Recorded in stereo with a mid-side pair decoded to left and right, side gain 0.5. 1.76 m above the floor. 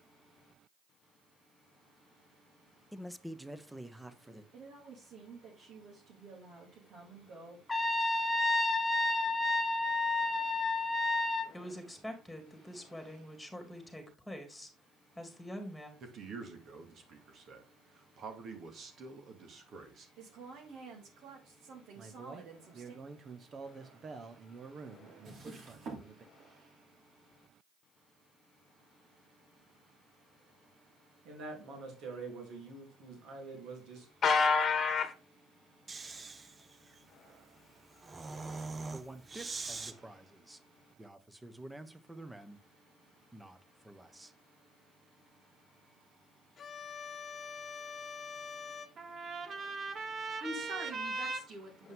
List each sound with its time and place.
2.9 s a man speaking: 5° left, 0.6 m; by 4.4 s 10° right, 1.4 m
4.5 s a woman speaking: 65° right, 2.5 m
7.7 s a trumpet: 25° left, 1.1 m
11.5 s a woman speaking: 5° left, 2.5 m
16.0 s a man speaking: 55° right, 2 m
20.2 s a woman speaking: 70° right, 2.5 m
21.9 s a man speaking: 40° right, 1.1 m
25.2 s a drawer: 55° right, 2.5 m
31.2 s a man speaking: 65° right, 3.5 m
34.2 s a buzzer: 50° left, 1.2 m
35.9 s snoring: 25° right, 0.8 m
38.9 s a man speaking: 10° right, 1.2 m
46.6 s a violin: 45° left, 0.9 m
49.0 s a trumpet: 45° right, 1.2 m
50.4 s a woman speaking: 55° right, 3.5 m